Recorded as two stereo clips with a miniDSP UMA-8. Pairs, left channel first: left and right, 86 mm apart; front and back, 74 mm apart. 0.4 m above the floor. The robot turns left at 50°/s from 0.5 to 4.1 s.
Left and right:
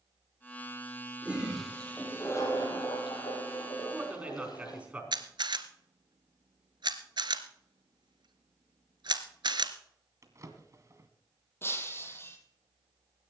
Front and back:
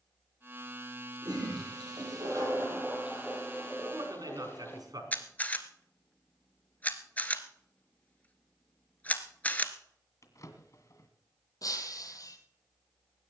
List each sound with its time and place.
1.2 s a toilet flushing: 160° right, 4.5 m; by 4.8 s 55° left, 4.5 m
3.8 s a man speaking: 150° right, 4 m; by 5.0 s 165° right, 4 m
5.1 s a camera shutter: 65° right, 1.2 m
10.2 s a drawer: 40° right, 1.9 m
11.6 s breaking glass: 30° left, 1.7 m